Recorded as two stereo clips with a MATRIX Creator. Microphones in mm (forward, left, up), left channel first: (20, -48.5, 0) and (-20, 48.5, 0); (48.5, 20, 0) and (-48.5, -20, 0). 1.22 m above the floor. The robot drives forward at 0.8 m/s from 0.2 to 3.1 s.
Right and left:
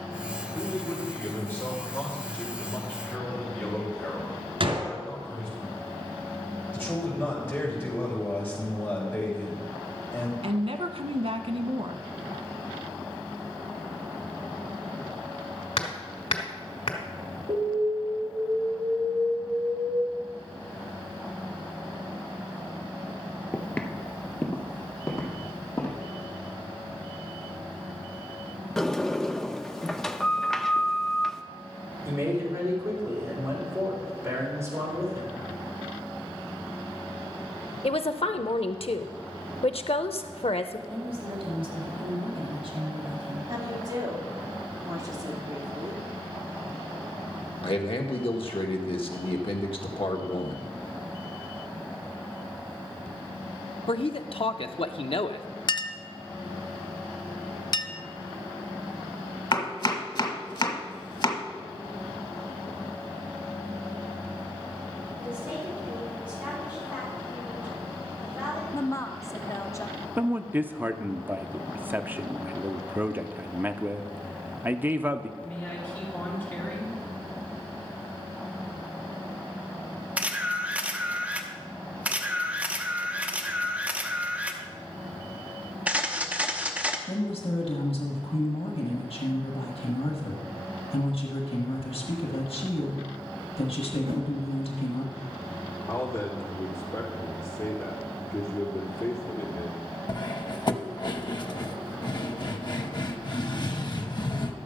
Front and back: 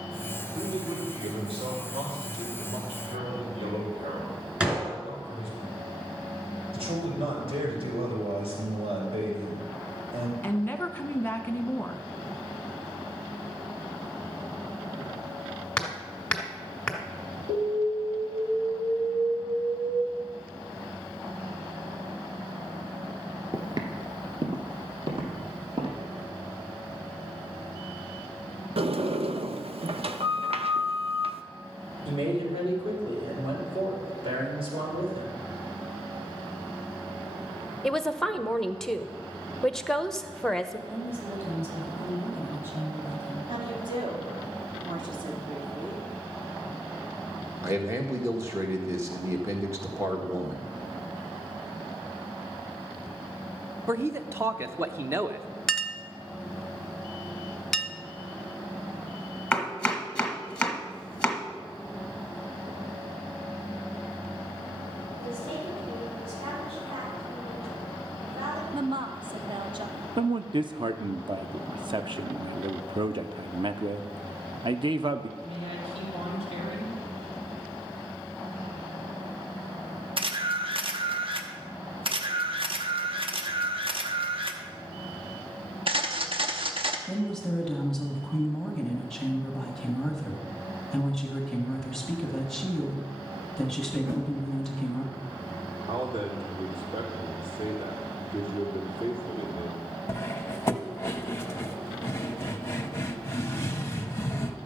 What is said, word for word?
who would give himself constitute the mock-herald yellow peril? The troll did not dare to do otherwise than the lad bade him, and, and never coming back anymore. He made it ready quickly and went forth, bearing the swan with him. It was a fine morning, too, which goes for as... How do you do? Marcia said briefly. I have amply illustrated this in the appendix to Part One. For he that talketh what he knoweth, somewhat disheartened by the reception my little project had met with, I gave up the... May I keep on caring? Then was there a damsel of Queen Morgan in a chamber by King Arthur, and when she heard King Arthur speak of that shield, then she spake openly unto King Arthur. How then do you expect me to say that, because you have been faithful in it?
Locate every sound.
0.6 s a man speaking: 130° right, 4 m; by 5.6 s 145° right, 5.5 m
4.6 s a gunshot: 125° left, 2.5 m
6.7 s a man speaking: 140° right, 5 m
10.4 s a woman speaking: 95° left, 0.9 m
15.8 s hammering: 55° right, 1.8 m
17.5 s an alarm: 165° right, 5 m
23.5 s footsteps: 140° right, 1.5 m; by 26.0 s 135° right, 3 m
28.8 s a sliding door: 155° right, 0.6 m
32.0 s a man speaking: 175° left, 4.5 m
37.8 s a woman speaking: 60° right, 0.7 m
40.9 s a woman speaking: 135° left, 3.5 m
43.5 s a woman speaking: 165° left, 3 m
47.6 s a man speaking: 95° right, 1.5 m
53.9 s a man speaking: 95° right, 0.6 m
55.7 s a clink: 60° right, 0.6 m
59.5 s chopping: 55° right, 1.4 m
65.2 s a woman speaking: 175° right, 4.5 m
68.7 s a woman speaking: 125° right, 0.9 m
70.2 s a man speaking: straight behind, 0.6 m
75.4 s a woman speaking: 135° right, 3 m
80.2 s a camera shutter: 175° right, 1.0 m
87.1 s a woman speaking: 60° right, 1.5 m
94.0 s a whoosh: 140° left, 1.7 m
95.9 s a man speaking: 130° right, 3 m
100.1 s cutlery clinking: 35° right, 0.7 m